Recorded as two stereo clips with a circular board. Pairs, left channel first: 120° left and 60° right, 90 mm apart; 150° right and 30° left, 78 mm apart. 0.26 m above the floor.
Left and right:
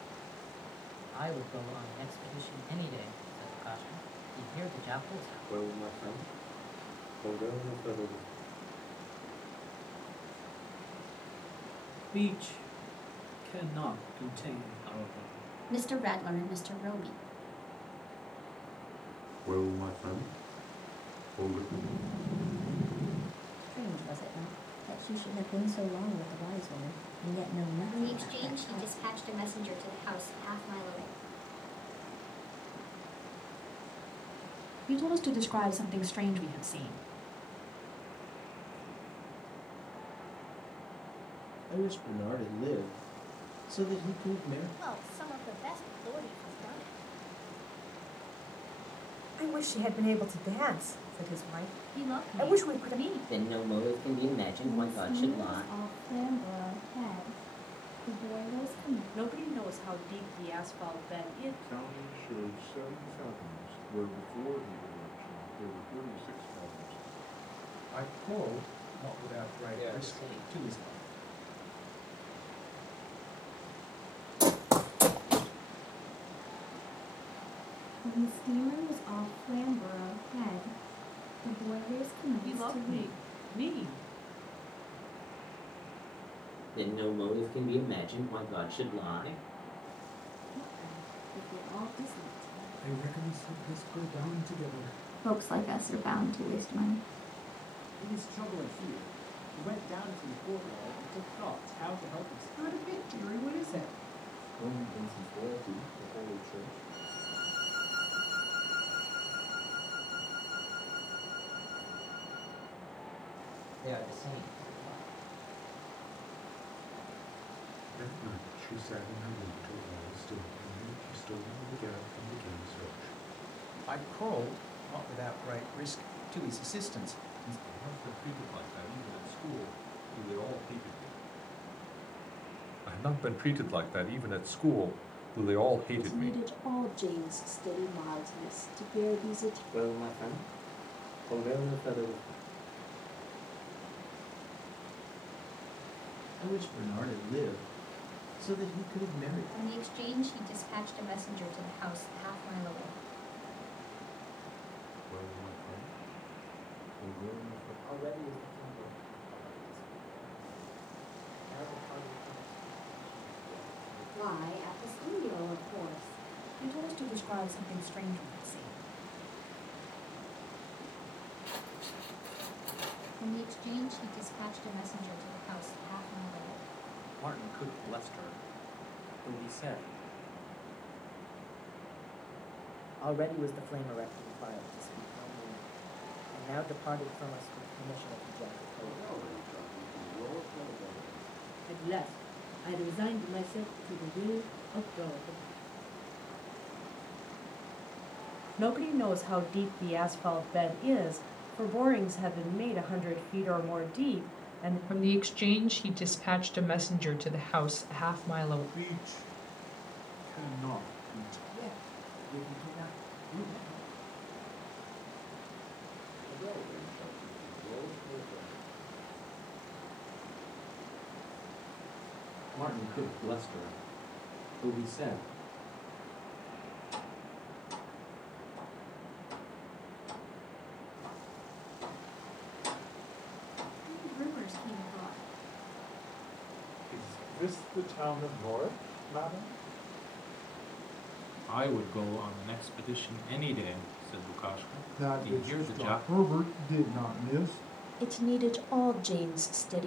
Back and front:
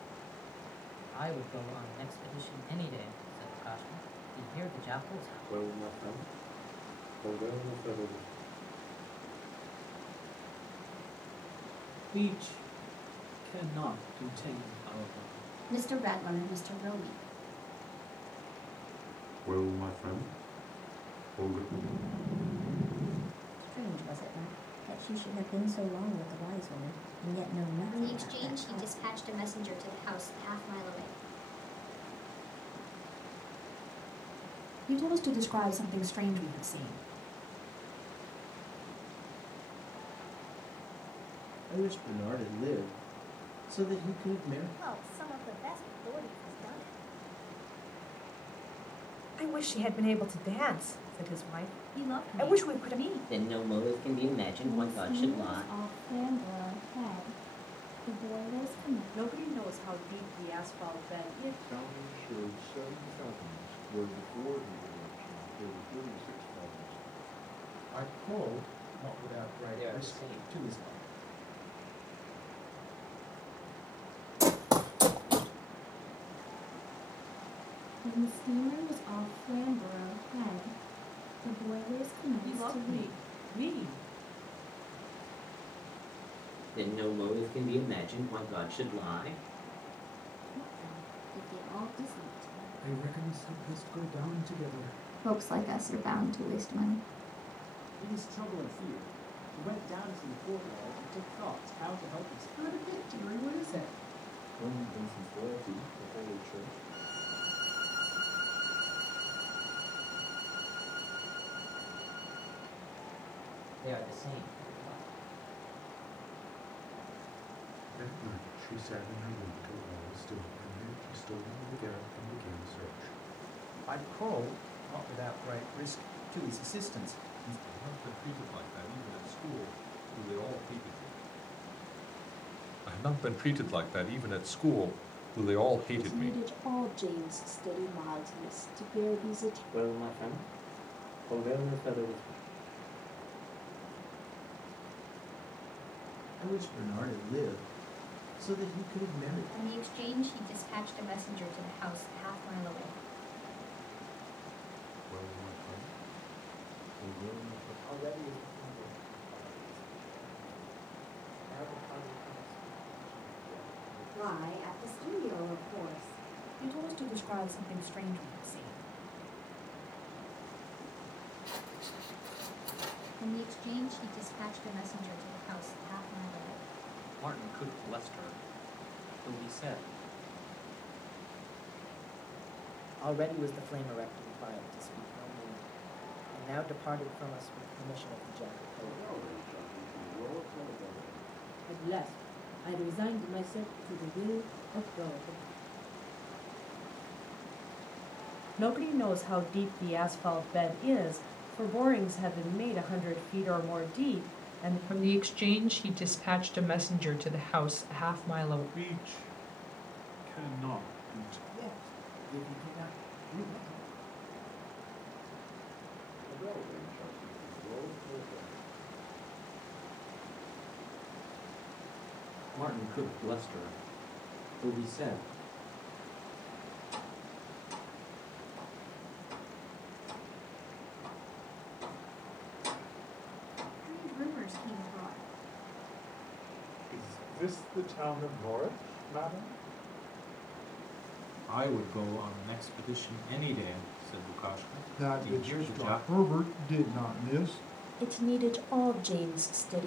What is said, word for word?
I would go on an expedition any day, said Akasha. Do you hear the jackals howl? Where was my friend? Well, where was my friend? Beach cannot contain our body. Mister Radler and Mister Roby. Where was my friend? Olga. Strange, was it not, that she should have been so long with the wise woman, and yet know nothing. In the exchange, he dispatched a messenger to the house a half mile away. You told us to describe something strange we had seen. I wish Bernard had lived, so that he could marry. Well, some of the best authorities have done it. I wish she had been able to dance, said his wife. He loved me. I wish we could have been. Then no motive can be imagined why God should lie. The boy was coming. Nobody knows how deep the asphalt bed is. County showed seven fathoms, where before the eruption there were thirty-six fathoms. I quote, not without great yeah, risk, to his life. When the steamer was off Flamborough Head, the boilers commenced he loved to me. Me. Then no motive can be imagined why God should lie. If they all deceived. I reckon some of us go down together. Folks like us are bound to waste money. In his trouble and fear, he went down to the courtyard and took thought how to help us. Not a bit, dearie. What is that? Only Vincent's loyalty, the Holy Church. They are the same. That night she sat in her room till all was still, and then she stole into the garret and began search. I crawled, not without great risk, to his assistance. He must have treated like that even at school. We would all hate him. I have not been treated like that even at school, though they all hated me. It needed all Jane's steady mildness to bear these attacks. Well, my friend, I'll wear the feather with me. I wish Bernard had lived, so that he could have married. In the exchange, he dispatched a messenger to the house a half mile away. Where was my friend? Already is the kingdom. Why, at the studio, of course. You told us to describe something strange we had seen. In the exchange, he dispatched a messenger to the house half an hour away. Martin could have blessed her, though he said. Already was the flame erected and filed to speak no more, and now departed from us with permission of the jackal code. At last, I resigned myself to the will of God. Nobody knows how deep the asphalt bed is, for borings have been made a hundred feet or more deep, and from the exchange he dispatched a messenger to the house a half mile away. Beach cannot beat. Yes, if you cannot, you cannot. Martin could have blessed her, though he said. Is this the town of North, madam? I would go on an expedition any day, said Lukashka. That which Herbert did not miss. It needed all Jane's steady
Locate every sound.
1.1 s a man speaking: 105° right, 1.2 m
5.5 s a man speaking: 30° left, 3 m
12.1 s a man speaking: 50° left, 4 m
15.7 s a woman speaking: 30° left, 2 m
19.5 s a man speaking: 10° right, 2.5 m
21.7 s breathing: 60° left, 3.5 m
23.6 s a woman speaking: 70° left, 1.6 m
27.9 s a woman speaking: 10° left, 3 m
34.9 s a woman speaking: 20° left, 1.7 m
41.7 s a man speaking: 85° left, 6 m
44.8 s a woman speaking: 35° left, 1.1 m
49.4 s a woman speaking: 75° right, 1.1 m
52.0 s a woman speaking: 115° right, 1.4 m
53.3 s a man speaking: 135° left, 1.2 m
54.7 s a woman speaking: 55° left, 6.5 m
59.1 s a woman speaking: 25° left, 1.5 m
61.6 s a man speaking: 55° left, 5 m
67.9 s a man speaking: 40° left, 4 m
69.8 s a man speaking: 70° left, 4.5 m
74.4 s running footsteps: 20° right, 0.9 m; by 75.5 s 25° left, 1.1 m
78.0 s a woman speaking: 45° left, 3 m
82.4 s a woman speaking: 20° left, 2.5 m
86.8 s a man speaking: 80° left, 2.5 m
90.5 s a woman speaking: 50° left, 5.5 m
92.8 s a woman speaking: 60° left, 3.5 m
95.2 s a woman speaking: 50° left, 2 m
98.0 s a man speaking: 60° left, 2.5 m
102.6 s a woman speaking: 20° left, 2 m
104.6 s a man speaking: 75° left, 4 m
106.9 s a violin: 90° left, 4.5 m
113.8 s a man speaking: 5° right, 2 m
117.9 s a man speaking: 25° left, 3 m
123.9 s a man speaking: 35° left, 1.5 m
127.7 s a man speaking: 5° left, 3 m
132.9 s a man speaking: 55° right, 0.9 m
135.9 s a woman speaking: 65° left, 5.5 m
139.7 s a man speaking: 50° left, 5 m
146.4 s a man speaking: 45° left, 2 m
149.5 s a woman speaking: 15° right, 1.2 m
155.1 s a man speaking: 105° left, 2.5 m
157.8 s a man speaking: 70° left, 6 m
164.1 s a woman speaking: 80° left, 3.5 m
166.6 s a woman speaking: 10° right, 1.4 m
171.4 s scissors: 55° left, 5.5 m
173.2 s a woman speaking: 70° left, 2.5 m
177.2 s a man speaking: 85° left, 1.3 m
183.0 s a man speaking: 115° left, 1.1 m
188.9 s a man speaking: 30° left, 3 m
191.7 s a woman speaking: 55° left, 4 m
198.6 s a woman speaking: 110° right, 1.3 m
204.9 s a woman speaking: 65° left, 1.0 m
208.7 s a man speaking: 95° left, 1.5 m
211.5 s a man speaking: 55° left, 5.5 m
216.3 s a man speaking: 75° left, 5 m
222.6 s a man speaking: 60° left, 4.5 m
226.9 s tapping: 70° left, 5 m
233.8 s a woman speaking: 75° left, 2.5 m
236.9 s a man speaking: 70° left, 5.5 m
241.5 s a man speaking: 55° left, 1.9 m
245.0 s a man speaking: 70° right, 1.4 m
248.0 s a woman speaking: 60° left, 1.2 m